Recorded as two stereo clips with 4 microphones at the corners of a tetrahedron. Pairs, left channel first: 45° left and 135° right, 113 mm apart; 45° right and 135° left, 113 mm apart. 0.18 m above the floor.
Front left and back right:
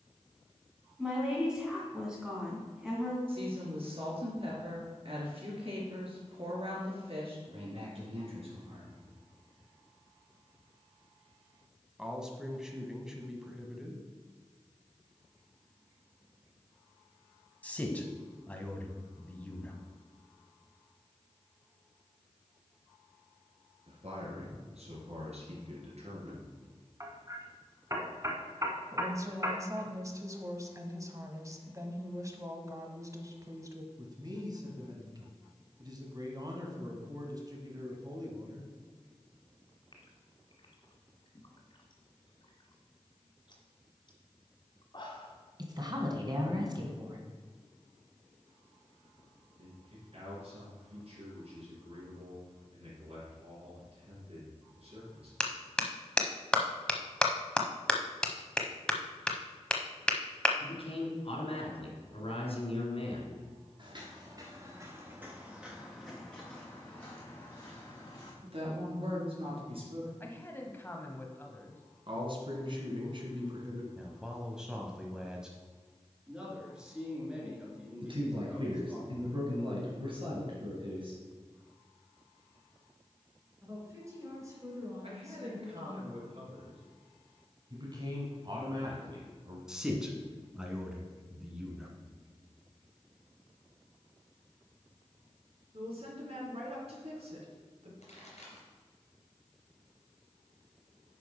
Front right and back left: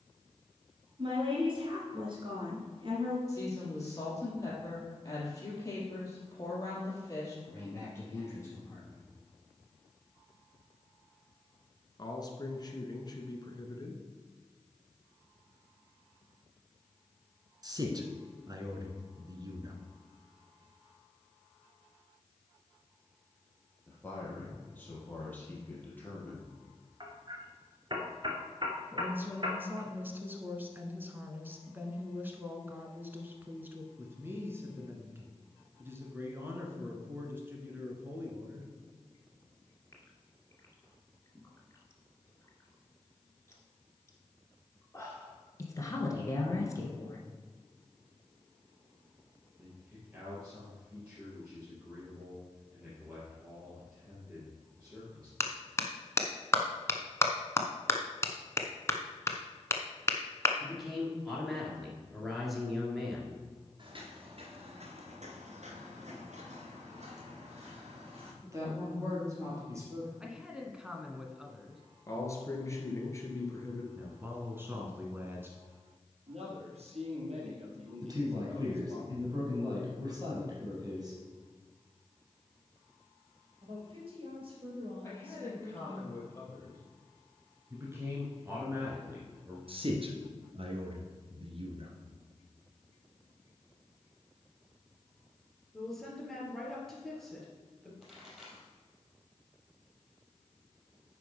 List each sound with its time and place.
1.0 s a woman speaking: 145° left, 2 m
3.3 s a woman speaking: 100° right, 3.5 m
7.5 s a man speaking: 110° right, 3.5 m
12.0 s a man speaking: 50° right, 1.3 m
17.6 s a man speaking: 115° left, 1.3 m
23.9 s a man speaking: 120° right, 3 m
27.0 s hammering: 170° left, 1.3 m
28.9 s a woman speaking: 170° right, 1.2 m
34.0 s a man speaking: 165° right, 1.8 m
39.9 s a gasp: 15° left, 1.8 m
45.6 s a woman speaking: 95° right, 1.8 m
49.6 s a man speaking: 145° right, 4 m
55.4 s a clap: 25° right, 0.8 m
60.6 s a man speaking: 45° left, 2.5 m
63.8 s footsteps: straight behind, 3 m; by 68.3 s 105° left, 4 m
68.4 s a woman speaking: 165° right, 3.5 m
70.2 s a man speaking: 70° left, 1.0 m
72.1 s a man speaking: 100° right, 1.9 m
74.0 s a man speaking: 150° left, 1.1 m
76.3 s a man speaking: 145° left, 3 m
78.0 s a man speaking: 170° right, 3.5 m
83.6 s a woman speaking: 165° left, 3.5 m
85.0 s a man speaking: 110° right, 3 m
87.7 s a man speaking: 165° right, 1.4 m
89.7 s a man speaking: 140° left, 1.7 m
95.7 s a woman speaking: 130° right, 3 m
98.0 s a pop: 50° left, 3.5 m